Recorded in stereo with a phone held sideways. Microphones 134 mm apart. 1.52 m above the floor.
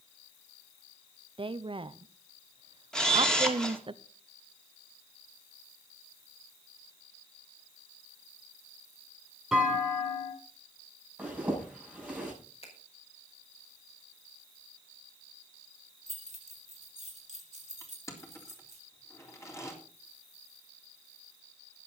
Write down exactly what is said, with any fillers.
They read, "Up brings the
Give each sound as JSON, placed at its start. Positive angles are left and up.
{"t": 1.4, "sound": "a woman speaking", "side_deg": -40, "distance_m": 0.7}
{"t": 2.9, "sound": "a camera shutter", "side_deg": 5, "distance_m": 2.5}
{"t": 9.5, "sound": "a clunk", "side_deg": -5, "distance_m": 8.5}
{"t": 11.2, "sound": "a zipper", "side_deg": -10, "distance_m": 7.0}
{"t": 12.6, "sound": "a finger snap", "side_deg": 50, "distance_m": 5.0}
{"t": 16.1, "sound": "keys jangling", "side_deg": -55, "distance_m": 6.0}
{"t": 17.8, "sound": "crushing", "side_deg": 20, "distance_m": 3.5}